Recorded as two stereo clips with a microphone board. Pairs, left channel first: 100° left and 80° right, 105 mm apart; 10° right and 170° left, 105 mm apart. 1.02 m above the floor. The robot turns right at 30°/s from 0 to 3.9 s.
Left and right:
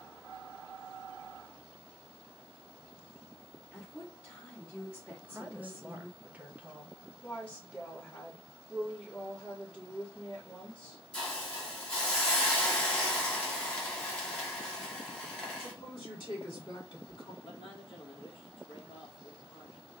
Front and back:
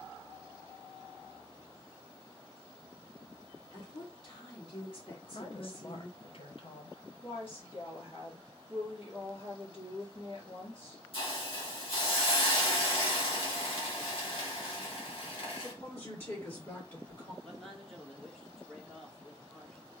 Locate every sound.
3.7 s a woman speaking: 20° left, 3 m; by 6.1 s 25° left, 3 m
5.1 s a woman speaking: 5° right, 0.8 m
7.2 s a woman speaking: 20° left, 2 m
11.1 s a hiss: 20° left, 1.7 m
15.6 s a woman speaking: 60° left, 2.5 m
17.4 s a man speaking: 80° left, 1.3 m